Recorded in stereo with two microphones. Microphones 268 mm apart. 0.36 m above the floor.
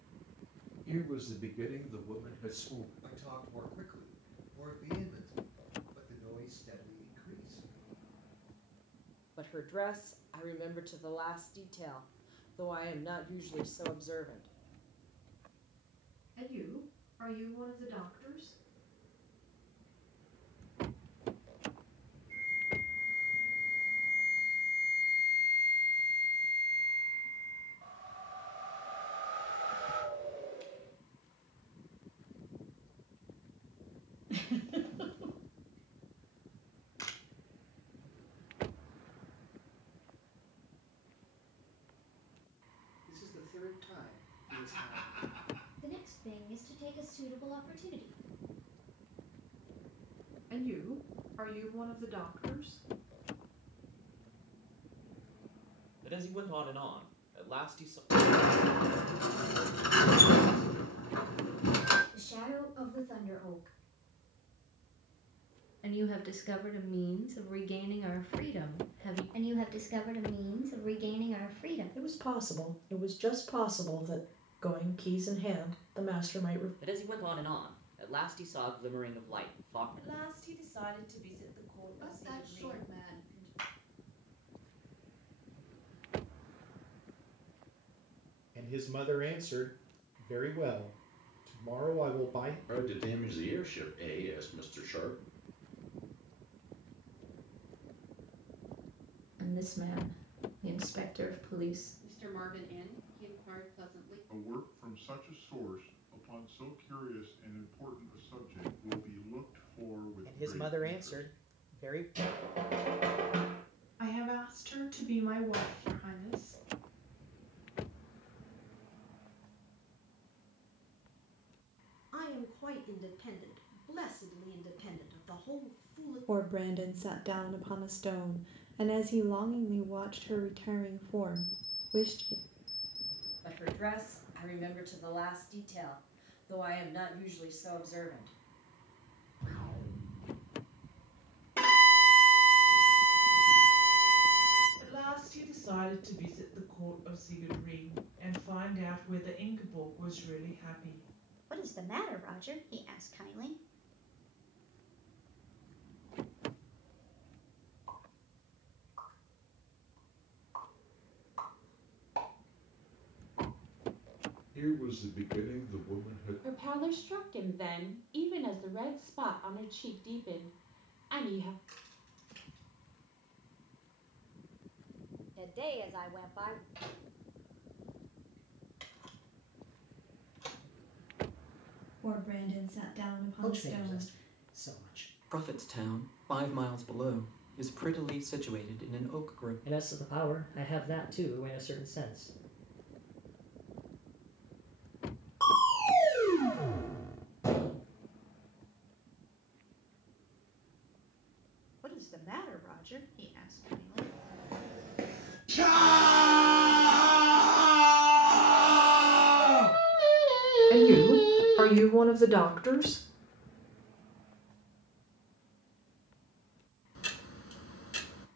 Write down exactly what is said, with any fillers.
Here was the beginning the woman had spoken. I talked more quickly, more vehemently, but the noise steadily increased. But her dress I remember to the last detail, though I am not usually so observant. And you? Are you one of the doctors? This is the third time he has had. The next thing is to take a suitable opportunity. And you? Are you one of the doctors? And as he went on and on, at last he saw The shadow of the Thunder Oak. And you have discovered a means of regaining our freedom, have you? And you have discovered a means of regaining our freedom. It was possible, it was just possible that, going keys in hand, the master might... Re- but as he went on and on, at last he saw a glimmering of light far... At last he decided to visit the court of Cedar that Green. Short man... And his mother answered, "Very well. Tomorrow I will buy..." Tried to damage the airship, eh? Asked Mister Sharp. And this man, the inspector of police. Mister Marvin N., he inquired pleasantly. A work from such a source upon so curious and important a subject will be looked for with And his mother interest. Answered, "Very..." "I have asked her to be my wife, Your Highness." "I am quite independent, blessedly independent of the whole fool..." Poor Brandon sat down upon a stone, and as he longingly watched her retiring form, wished... But her dress I remember to the last detail, though I am not usually so observant. At last he decided to visit the court of Cedar Green and find out whether Ingeborg was really happy. "What is the matter, Roger?" he asked kindly. Here was the beginning the woman had... Her pallor struck him then, even as the red spot on her cheek deepened, and he... Today as I went by... Poor Brandon sat down upon a stone. So much. Prophetstown, five miles below, is prettily situated in an oak grove. And as to the power, I have that too, in a certain sense. "What is the matter, Roger?" he asked kindly. And you? Are you one of the doctors?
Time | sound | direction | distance
0.9 | a man speaking | 20° right (ahead or behind) | 3 m
3.0 | a man speaking | 40° right (ahead or behind) | 4.5 m
9.4 | a woman speaking | 15° left (ahead or behind) | 0.8 m
16.4 | a woman speaking | 65° right (ahead or behind) | 3 m
22.3 | a flute | 20° right (ahead or behind) | 3.5 m
27.8 | a whoosh | 45° right (ahead or behind) | 1.6 m
34.3 | a giggle | 25° right (ahead or behind) | 1.6 m
37.0 | a camera shutter | 10° left (ahead or behind) | 0.5 m
43.1 | a man speaking | 50° left (ahead or behind) | 4 m
44.5 | laughter | 25° right (ahead or behind) | 5.5 m
45.8 | a woman speaking | 30° left (ahead or behind) | 3.5 m
50.5 | a woman speaking | 10° right (ahead or behind) | 3 m
56.0 | a man speaking | 25° right (ahead or behind) | 1.5 m
58.1 | a sliding door | 70° left (ahead or behind) | 0.5 m
62.1 | a woman speaking | 20° right (ahead or behind) | 4.5 m
65.8 | a woman speaking | 45° left (ahead or behind) | 1.5 m
69.3 | a woman speaking | 35° right (ahead or behind) | 2.0 m
72.0 | a woman speaking | centre (ahead or behind) | 1.3 m
76.8 | a man speaking | 30° right (ahead or behind) | 1.2 m
80.0 | a woman speaking | 35° right (ahead or behind) | 2.5 m
82.0 | a woman speaking | 45° right (ahead or behind) | 5 m
83.6 | a clap | 60° right (ahead or behind) | 2 m
88.5 | a man speaking | 30° right (ahead or behind) | 1.3 m
92.7 | a man speaking | 35° left (ahead or behind) | 2.5 m
99.4 | a woman speaking | 55° right (ahead or behind) | 2.0 m
102.0 | a woman speaking | 35° right (ahead or behind) | 5.5 m
104.3 | a man speaking | 5° right (ahead or behind) | 4 m
110.2 | a man speaking | 10° right (ahead or behind) | 1.0 m
112.2 | knocking | 30° right (ahead or behind) | 1.0 m
114.0 | a woman speaking | 35° right (ahead or behind) | 5.5 m
115.5 | a gunshot | 50° left (ahead or behind) | 2 m
122.1 | a woman speaking | 65° left (ahead or behind) | 3 m
126.3 | a woman speaking | 20° right (ahead or behind) | 0.8 m
131.3 | an alarm clock | 80° left | 3 m
133.4 | a woman speaking | 40° left (ahead or behind) | 3 m
139.4 | an explosion | 20° right (ahead or behind) | 5 m
141.6 | a violin | 10° left (ahead or behind) | 1.9 m
144.8 | a woman speaking | 25° right (ahead or behind) | 5.5 m
151.5 | a woman speaking | 10° right (ahead or behind) | 1.4 m
157.9 | a pop | 60° left (ahead or behind) | 2.5 m
164.6 | a man speaking | 30° left (ahead or behind) | 2 m
166.4 | a woman speaking | 15° right (ahead or behind) | 1.5 m
171.6 | a crack | 40° right (ahead or behind) | 5.5 m
175.4 | a woman speaking | 20° right (ahead or behind) | 0.9 m
176.8 | a microwave | 20° right (ahead or behind) | 4 m
178.8 | a camera shutter | 25° left (ahead or behind) | 1.7 m
182.0 | a woman speaking | 25° right (ahead or behind) | 5.5 m
183.4 | a man speaking | 55° left (ahead or behind) | 2.5 m
185.3 | a man speaking | centre (ahead or behind) | 1.5 m
189.7 | a man speaking | 30° left (ahead or behind) | 0.9 m
195.4 | crushing | 10° left (ahead or behind) | 0.7 m
201.8 | a woman speaking | 10° left (ahead or behind) | 1.4 m
204.0 | footsteps | 10° right (ahead or behind) | 1.5 m
205.5 | a scream | 35° right (ahead or behind) | 5 m
209.4 | singing | 15° left (ahead or behind) | 1.0 m
210.7 | a woman speaking | 10° left (ahead or behind) | 1.3 m
216.9 | ticking | 55° left (ahead or behind) | 0.6 m